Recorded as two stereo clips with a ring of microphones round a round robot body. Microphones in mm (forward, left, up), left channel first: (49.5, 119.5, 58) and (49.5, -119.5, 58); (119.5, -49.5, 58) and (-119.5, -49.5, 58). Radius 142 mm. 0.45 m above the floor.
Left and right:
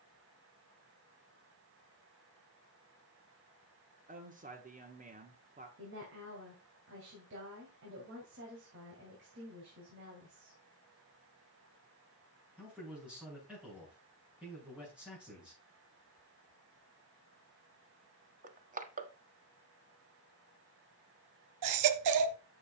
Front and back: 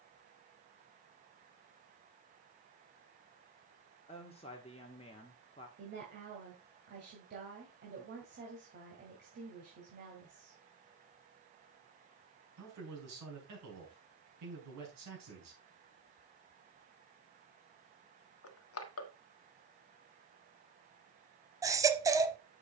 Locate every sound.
4.1 s a woman speaking: 55° right, 1.3 m
5.8 s a woman speaking: 135° right, 2.5 m
12.6 s a man speaking: 175° right, 5 m
18.4 s crushing: 30° right, 1.3 m
21.6 s a baby crying: 100° right, 0.9 m